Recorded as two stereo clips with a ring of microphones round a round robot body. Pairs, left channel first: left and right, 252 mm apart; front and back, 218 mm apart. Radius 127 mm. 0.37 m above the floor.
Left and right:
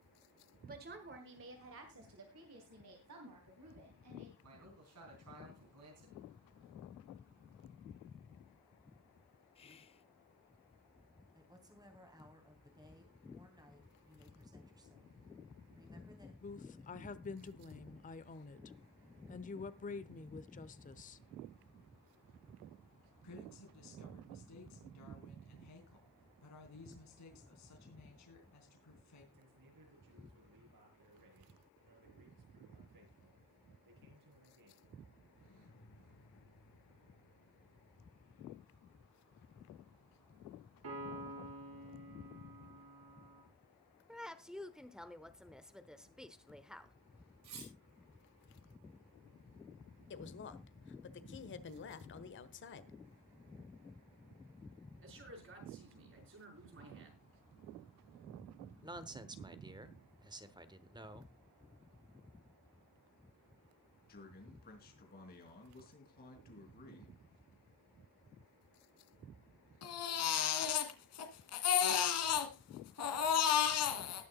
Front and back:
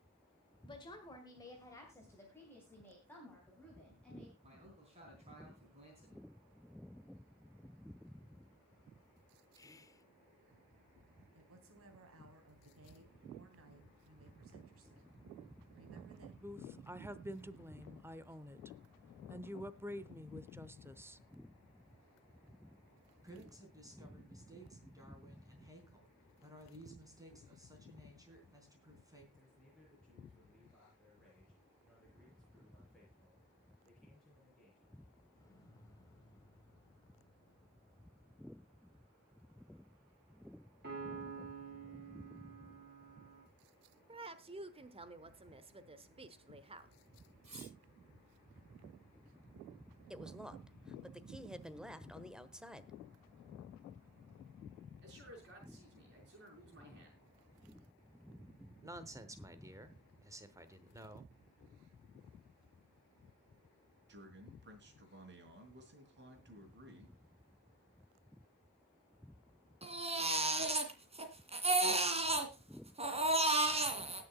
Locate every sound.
0.6 s a woman speaking: 55° right, 1.6 m; by 4.3 s 85° right, 4 m
4.4 s a man speaking: 115° right, 3.5 m
9.6 s whispering: 55° left, 0.8 m
11.3 s a woman speaking: 165° right, 3 m
16.4 s a woman speaking: 110° left, 0.9 m
23.2 s a woman speaking: 105° left, 4 m
29.3 s a man speaking: 90° right, 6 m
35.4 s an explosion: 75° left, 2 m
40.8 s a piano: 125° right, 3.5 m
44.1 s a woman speaking: 175° right, 1.0 m
47.4 s cutlery clinking: 115° right, 7.5 m
50.1 s a woman speaking: 95° left, 1.3 m
55.0 s a man speaking: 130° right, 5.5 m
58.8 s a man speaking: 130° right, 1.0 m
64.1 s a man speaking: 145° left, 4 m
69.8 s a baby crying: 115° left, 2.5 m